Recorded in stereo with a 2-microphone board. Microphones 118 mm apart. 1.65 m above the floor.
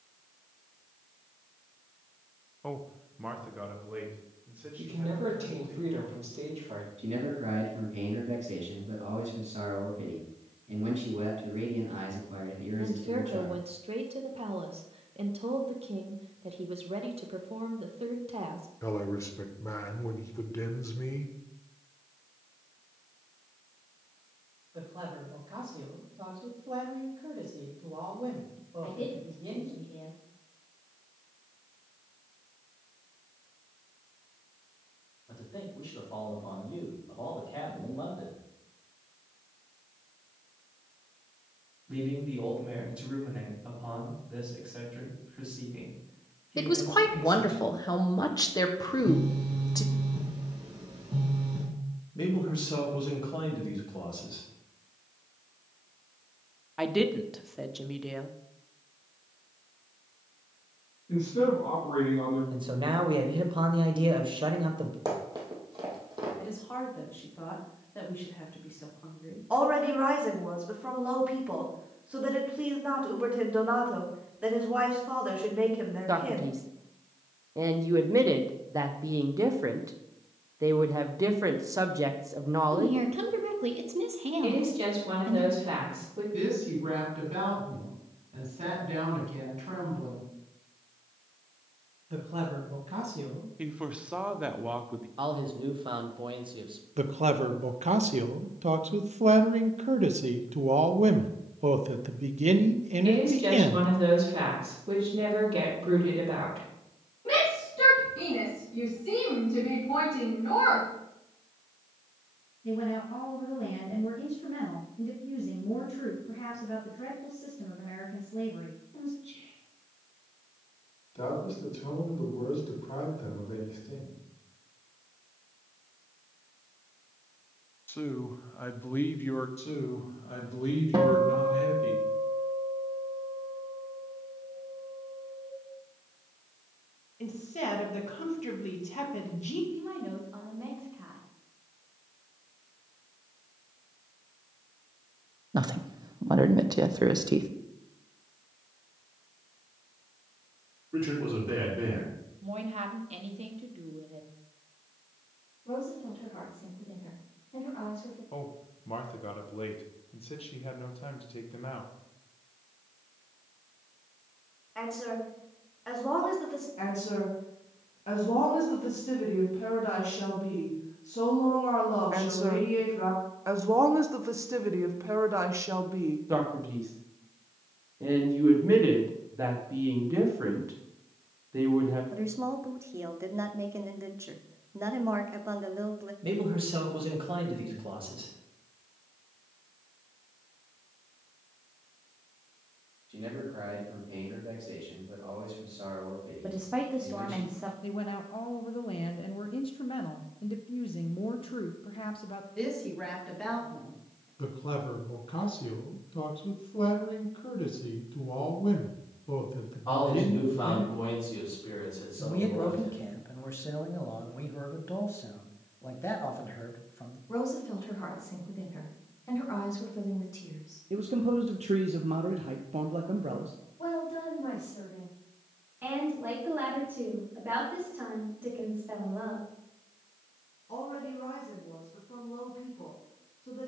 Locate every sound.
2.6 s a man speaking: 10° left (ahead or behind), 0.5 m; by 5.8 s 15° right (ahead or behind), 3.5 m
4.8 s a man speaking: 60° right (ahead or behind), 2.5 m
7.0 s a man speaking: 80° right, 3 m
12.8 s a woman speaking: 55° right (ahead or behind), 1.0 m
18.8 s a man speaking: 25° left (ahead or behind), 0.9 m
24.7 s a man speaking: 45° right (ahead or behind), 4 m
28.8 s a woman speaking: 85° left, 1.7 m
35.3 s a man speaking: 40° left (ahead or behind), 4.5 m
41.9 s a man speaking: 10° right (ahead or behind), 4 m
46.6 s a woman speaking: 30° left (ahead or behind), 0.8 m
48.8 s a phone buzzing: 50° right (ahead or behind), 2.5 m
52.1 s a man speaking: 40° left (ahead or behind), 2 m
56.8 s a woman speaking: centre (ahead or behind), 0.6 m
61.1 s a man speaking: 70° left (ahead or behind), 3 m
62.5 s a man speaking: 40° right (ahead or behind), 1.1 m
65.0 s running footsteps: 35° right (ahead or behind), 2 m; by 66.3 s 40° right (ahead or behind), 3 m
66.4 s a woman speaking: 20° left (ahead or behind), 1.4 m
69.5 s a woman speaking: 10° right (ahead or behind), 2.0 m
76.1 s a man speaking: 30° right (ahead or behind), 0.7 m
82.7 s a woman speaking: 65° right (ahead or behind), 1.0 m
84.4 s a woman speaking: 55° right (ahead or behind), 3 m
86.3 s a woman speaking: 80° right, 3.5 m
92.1 s a man speaking: 75° right (ahead or behind), 2 m
93.6 s a man speaking: 10° right (ahead or behind), 0.7 m
95.2 s a man speaking: 45° right (ahead or behind), 0.9 m
97.0 s a man speaking: 70° right (ahead or behind), 0.6 m
103.0 s a woman speaking: 50° right (ahead or behind), 3 m
107.2 s a shout: 60° left (ahead or behind), 4 m
112.6 s a woman speaking: 65° left (ahead or behind), 2.5 m
119.2 s whispering: 70° right (ahead or behind), 2.5 m
121.2 s a man speaking: 75° left (ahead or behind), 3 m
127.9 s a man speaking: 15° left (ahead or behind), 0.6 m
129.6 s a man speaking: 65° left (ahead or behind), 2.0 m
130.9 s a guitar: 35° right (ahead or behind), 1.2 m
137.2 s a woman speaking: 75° left (ahead or behind), 1.7 m
139.7 s a woman speaking: 20° right (ahead or behind), 2 m
145.5 s a woman speaking: 35° right (ahead or behind), 0.5 m
150.9 s a man speaking: 25° right (ahead or behind), 4.5 m
152.4 s a woman speaking: 65° right (ahead or behind), 1.0 m
155.7 s a woman speaking: 85° left, 4.5 m
158.3 s a man speaking: 55° left (ahead or behind), 1.0 m
164.8 s a woman speaking: 5° left (ahead or behind), 2.5 m
166.8 s a woman speaking: 75° left (ahead or behind), 2 m
172.1 s a woman speaking: 25° right (ahead or behind), 0.7 m
176.3 s a man speaking: 25° right (ahead or behind), 1.4 m
182.1 s a woman speaking: 20° right (ahead or behind), 0.7 m
186.2 s a man speaking: 45° right (ahead or behind), 1.8 m
193.1 s a man speaking: 50° right (ahead or behind), 3.5 m
196.4 s a woman speaking: 10° right (ahead or behind), 0.7 m
197.8 s a woman speaking: 50° left (ahead or behind), 0.5 m
202.6 s a woman speaking: 5° left (ahead or behind), 3 m
204.4 s a man speaking: 50° left (ahead or behind), 1.6 m
209.8 s a man speaking: 40° left (ahead or behind), 4.5 m
212.2 s a man speaking: 20° left (ahead or behind), 1.2 m
217.3 s a woman speaking: 25° left (ahead or behind), 2 m
220.9 s a man speaking: 65° right (ahead or behind), 0.6 m
223.8 s a woman speaking: 90° left, 4.5 m
225.8 s a woman speaking: 20° right (ahead or behind), 3.5 m
230.7 s a woman speaking: 60° left (ahead or behind), 2 m